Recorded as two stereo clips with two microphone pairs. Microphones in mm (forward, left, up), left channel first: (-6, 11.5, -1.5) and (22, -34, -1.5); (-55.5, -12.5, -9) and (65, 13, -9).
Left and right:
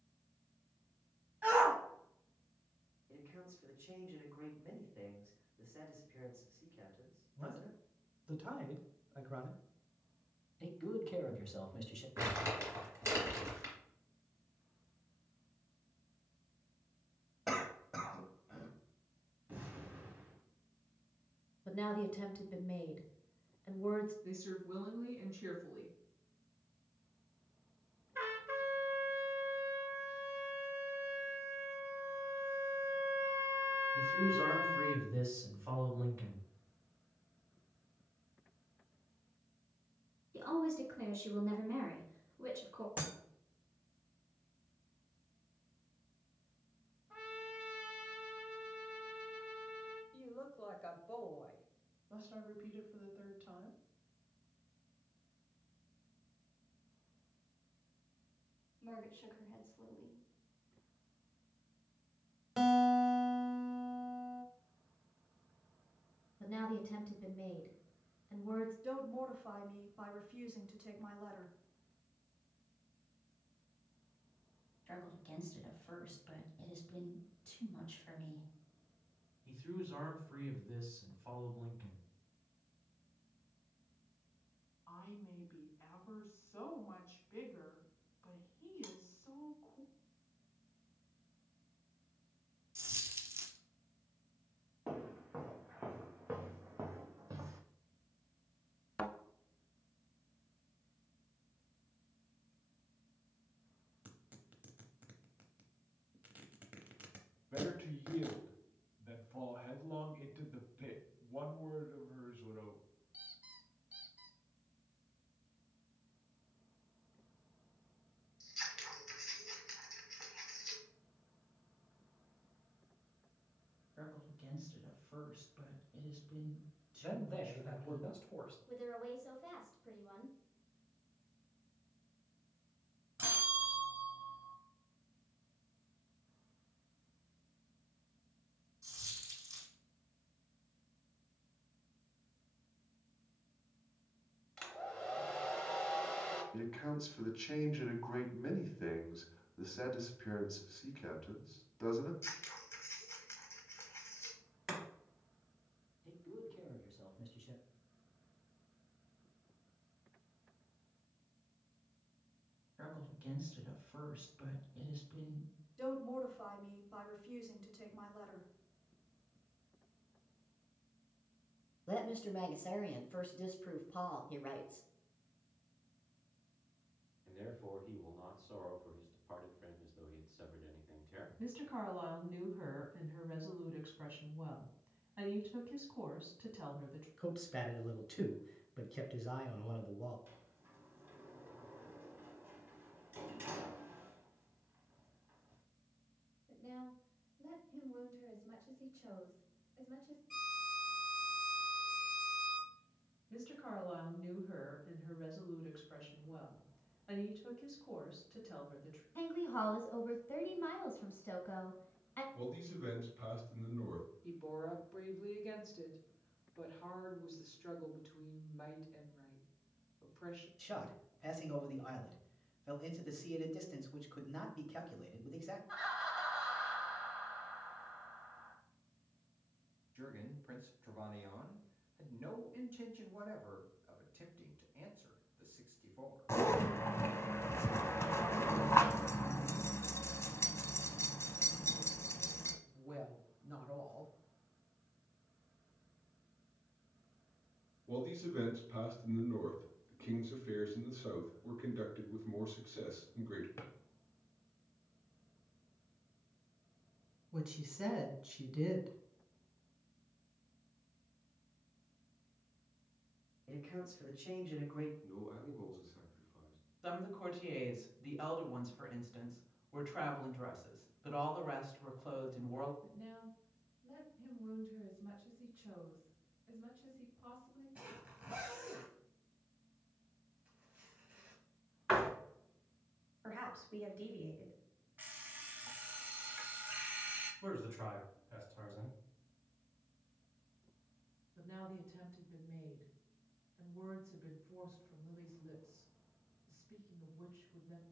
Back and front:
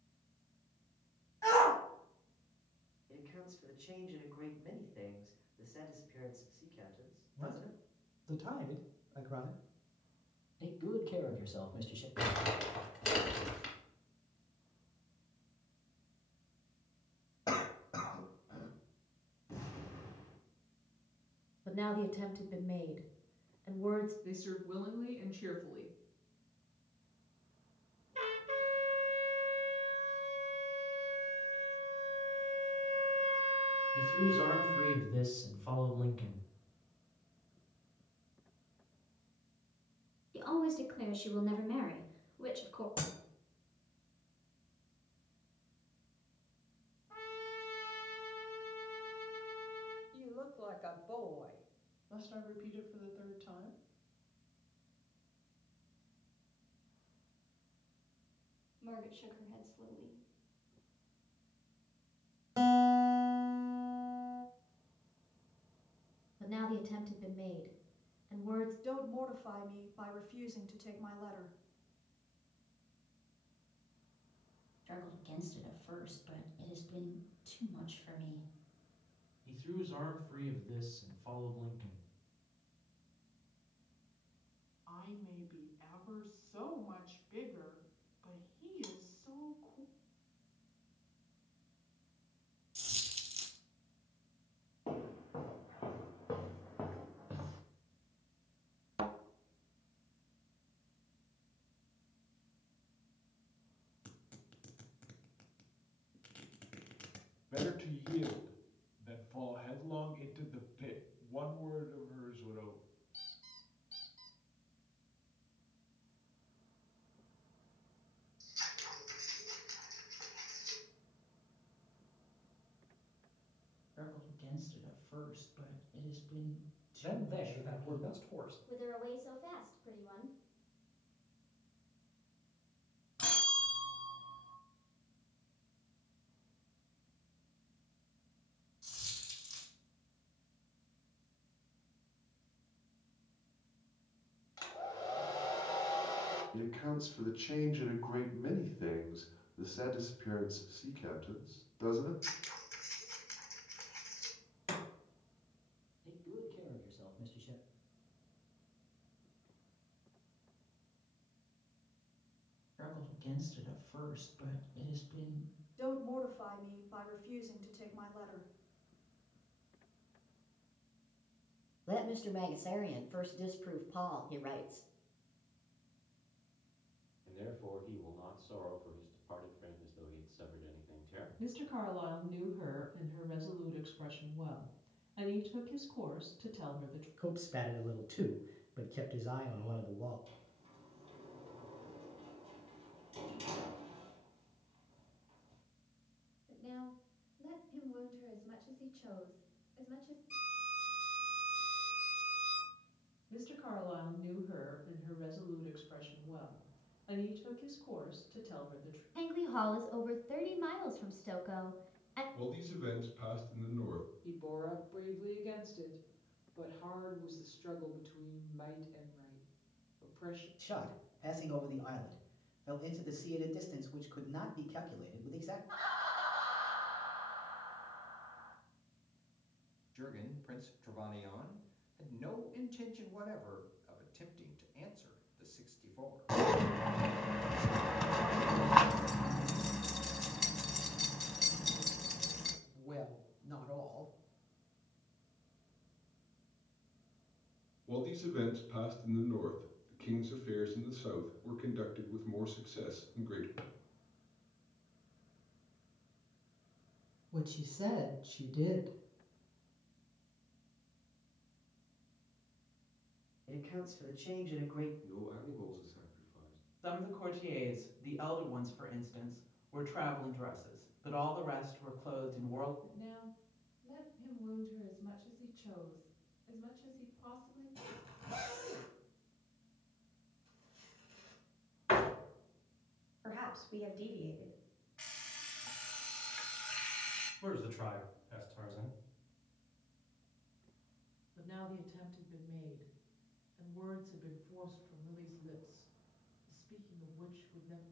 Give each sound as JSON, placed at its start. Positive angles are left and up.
{"t": 1.4, "sound": "a shout", "azimuth_deg": -110, "distance_m": 1.7}
{"t": 3.1, "sound": "a man speaking", "azimuth_deg": -75, "distance_m": 2.5}
{"t": 7.4, "sound": "a man speaking", "azimuth_deg": -20, "distance_m": 1.0}
{"t": 10.6, "sound": "a man speaking", "azimuth_deg": -160, "distance_m": 1.1}
{"t": 12.2, "sound": "crumpling", "azimuth_deg": -75, "distance_m": 2.5}
{"t": 17.5, "sound": "a cough", "azimuth_deg": -145, "distance_m": 1.3}
{"t": 19.5, "sound": "an explosion", "azimuth_deg": -105, "distance_m": 1.5}
{"t": 21.6, "sound": "a woman speaking", "azimuth_deg": 145, "distance_m": 1.0}
{"t": 24.2, "sound": "a woman speaking", "azimuth_deg": -65, "distance_m": 2.5}
{"t": 28.1, "sound": "a trumpet", "azimuth_deg": -15, "distance_m": 0.9}
{"t": 33.9, "sound": "a man speaking", "azimuth_deg": -80, "distance_m": 3.0}
{"t": 40.3, "sound": "a woman speaking", "azimuth_deg": -80, "distance_m": 2.5}
{"t": 43.0, "sound": "breaking glass", "azimuth_deg": -120, "distance_m": 2.0}
{"t": 47.1, "sound": "a trumpet", "azimuth_deg": -110, "distance_m": 0.9}
{"t": 50.1, "sound": "a woman speaking", "azimuth_deg": 125, "distance_m": 1.0}
{"t": 52.1, "sound": "a woman speaking", "azimuth_deg": -60, "distance_m": 1.0}
{"t": 58.8, "sound": "a woman speaking", "azimuth_deg": 175, "distance_m": 1.5}
{"t": 62.6, "sound": "a guitar", "azimuth_deg": 10, "distance_m": 0.7}
{"t": 66.4, "sound": "a woman speaking", "azimuth_deg": 115, "distance_m": 1.5}
{"t": 68.8, "sound": "a woman speaking", "azimuth_deg": -80, "distance_m": 1.1}
{"t": 74.9, "sound": "a woman speaking", "azimuth_deg": -170, "distance_m": 1.9}
{"t": 79.5, "sound": "a man speaking", "azimuth_deg": -40, "distance_m": 1.6}
{"t": 84.9, "sound": "a woman speaking", "azimuth_deg": 150, "distance_m": 1.6}
{"t": 88.8, "sound": "chewing", "azimuth_deg": -90, "distance_m": 1.0}
{"t": 92.8, "sound": "a dropped coin", "azimuth_deg": -20, "distance_m": 0.6}
{"t": 94.9, "sound": "footsteps", "azimuth_deg": -135, "distance_m": 2.0}
{"t": 99.0, "sound": "a thud", "azimuth_deg": 50, "distance_m": 0.5}
{"t": 104.0, "sound": "tearing paper", "azimuth_deg": -95, "distance_m": 0.6}
{"t": 107.5, "sound": "a man speaking", "azimuth_deg": -90, "distance_m": 1.4}
{"t": 113.1, "sound": "a squeak", "azimuth_deg": 0, "distance_m": 0.5}
{"t": 118.4, "sound": "scissors", "azimuth_deg": 10, "distance_m": 1.3}
{"t": 124.0, "sound": "a woman speaking", "azimuth_deg": -120, "distance_m": 1.3}
{"t": 127.0, "sound": "a man speaking", "azimuth_deg": 170, "distance_m": 1.5}
{"t": 128.7, "sound": "a woman speaking", "azimuth_deg": -140, "distance_m": 1.1}
{"t": 133.2, "sound": "a bell", "azimuth_deg": -90, "distance_m": 0.7}
{"t": 138.8, "sound": "a dropped coin", "azimuth_deg": -75, "distance_m": 2.5}
{"t": 144.6, "sound": "a hair dryer", "azimuth_deg": -170, "distance_m": 0.9}
{"t": 146.5, "sound": "a man speaking", "azimuth_deg": -160, "distance_m": 1.3}
{"t": 152.2, "sound": "scissors", "azimuth_deg": 130, "distance_m": 1.0}
{"t": 154.7, "sound": "chopping", "azimuth_deg": -135, "distance_m": 2.5}
{"t": 156.0, "sound": "a man speaking", "azimuth_deg": -145, "distance_m": 2.5}
{"t": 162.8, "sound": "a woman speaking", "azimuth_deg": -115, "distance_m": 2.0}
{"t": 165.8, "sound": "a woman speaking", "azimuth_deg": -135, "distance_m": 1.2}
{"t": 171.9, "sound": "a woman speaking", "azimuth_deg": 135, "distance_m": 1.0}
{"t": 177.2, "sound": "a man speaking", "azimuth_deg": -130, "distance_m": 2.5}
{"t": 181.4, "sound": "a woman speaking", "azimuth_deg": -15, "distance_m": 2.0}
{"t": 187.2, "sound": "a man speaking", "azimuth_deg": 40, "distance_m": 1.1}
{"t": 190.3, "sound": "a sliding door", "azimuth_deg": -20, "distance_m": 0.7}
{"t": 196.5, "sound": "a woman speaking", "azimuth_deg": -85, "distance_m": 2.5}
{"t": 200.3, "sound": "a violin", "azimuth_deg": -150, "distance_m": 1.0}
{"t": 203.3, "sound": "a woman speaking", "azimuth_deg": -160, "distance_m": 1.2}
{"t": 209.2, "sound": "a woman speaking", "azimuth_deg": 120, "distance_m": 1.1}
{"t": 212.3, "sound": "a man speaking", "azimuth_deg": -85, "distance_m": 3.0}
{"t": 214.2, "sound": "a woman speaking", "azimuth_deg": -145, "distance_m": 1.9}
{"t": 220.6, "sound": "a man speaking", "azimuth_deg": -145, "distance_m": 1.2}
{"t": 225.7, "sound": "laughter", "azimuth_deg": -20, "distance_m": 1.6}
{"t": 229.9, "sound": "a man speaking", "azimuth_deg": -85, "distance_m": 1.3}
{"t": 236.3, "sound": "a zipper", "azimuth_deg": 105, "distance_m": 0.7}
{"t": 242.7, "sound": "a woman speaking", "azimuth_deg": -75, "distance_m": 1.1}
{"t": 247.9, "sound": "a man speaking", "azimuth_deg": -75, "distance_m": 2.5}
{"t": 253.6, "sound": "a drawer", "azimuth_deg": 130, "distance_m": 0.8}
{"t": 257.3, "sound": "a woman speaking", "azimuth_deg": 5, "distance_m": 1.3}
{"t": 263.5, "sound": "a man speaking", "azimuth_deg": -120, "distance_m": 1.4}
{"t": 265.0, "sound": "a man speaking", "azimuth_deg": -140, "distance_m": 1.9}
{"t": 266.8, "sound": "a woman speaking", "azimuth_deg": -135, "distance_m": 1.4}
{"t": 272.8, "sound": "a woman speaking", "azimuth_deg": -115, "distance_m": 2.5}
{"t": 277.8, "sound": "a zipper", "azimuth_deg": -5, "distance_m": 2.0}
{"t": 281.9, "sound": "a door slam", "azimuth_deg": -140, "distance_m": 2.5}
{"t": 283.2, "sound": "a woman speaking", "azimuth_deg": -40, "distance_m": 1.9}
{"t": 285.0, "sound": "an alarm clock", "azimuth_deg": -90, "distance_m": 0.9}
{"t": 287.4, "sound": "a man speaking", "azimuth_deg": -85, "distance_m": 3.0}
{"t": 291.4, "sound": "a woman speaking", "azimuth_deg": -70, "distance_m": 2.5}